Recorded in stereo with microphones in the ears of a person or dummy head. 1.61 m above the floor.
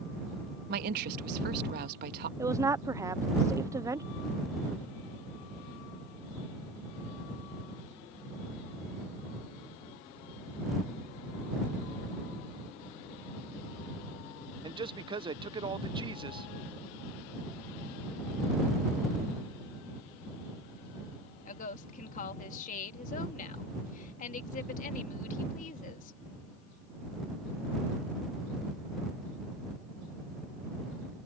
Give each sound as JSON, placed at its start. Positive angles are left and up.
{"t": 0.7, "sound": "a woman speaking", "side_deg": -50}
{"t": 2.4, "sound": "a woman speaking", "side_deg": -15}
{"t": 14.6, "sound": "a man speaking", "side_deg": -25}
{"t": 21.4, "sound": "a woman speaking", "side_deg": 45}